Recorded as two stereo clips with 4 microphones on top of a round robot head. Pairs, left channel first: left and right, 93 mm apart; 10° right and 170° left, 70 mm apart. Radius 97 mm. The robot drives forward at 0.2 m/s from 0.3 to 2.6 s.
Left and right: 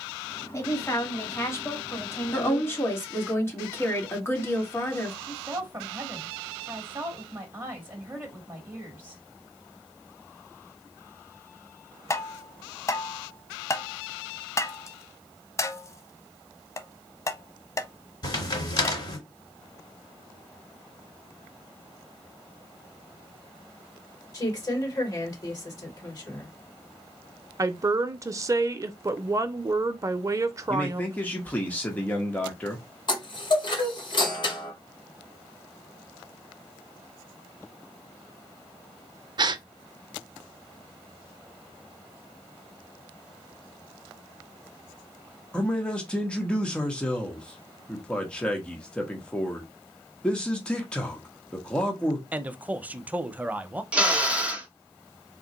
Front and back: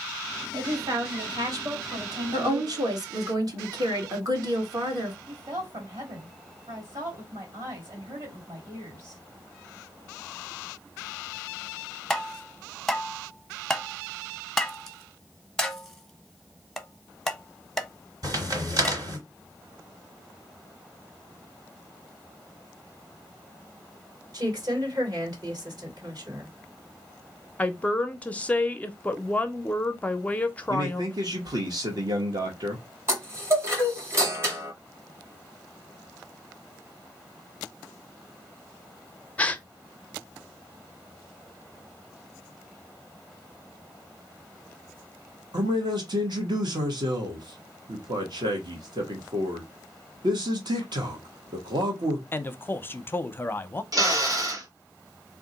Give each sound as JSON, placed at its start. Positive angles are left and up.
{"t": 0.5, "sound": "a man speaking", "azimuth_deg": 150, "distance_m": 1.7}
{"t": 2.3, "sound": "a woman speaking", "azimuth_deg": 150, "distance_m": 1.7}
{"t": 5.3, "sound": "a woman speaking", "azimuth_deg": -155, "distance_m": 1.7}
{"t": 12.1, "sound": "tapping", "azimuth_deg": 70, "distance_m": 0.8}
{"t": 18.2, "sound": "a crack", "azimuth_deg": 135, "distance_m": 3.0}
{"t": 24.3, "sound": "a woman speaking", "azimuth_deg": 140, "distance_m": 2.5}
{"t": 27.6, "sound": "a woman speaking", "azimuth_deg": -65, "distance_m": 0.5}
{"t": 30.7, "sound": "a man speaking", "azimuth_deg": 165, "distance_m": 1.1}
{"t": 33.1, "sound": "a chime", "azimuth_deg": 125, "distance_m": 2.0}
{"t": 39.4, "sound": "a gasp", "azimuth_deg": -75, "distance_m": 0.5}
{"t": 45.5, "sound": "a man speaking", "azimuth_deg": 170, "distance_m": 1.1}
{"t": 52.3, "sound": "a man speaking", "azimuth_deg": -30, "distance_m": 0.6}
{"t": 53.9, "sound": "a drill", "azimuth_deg": -165, "distance_m": 1.5}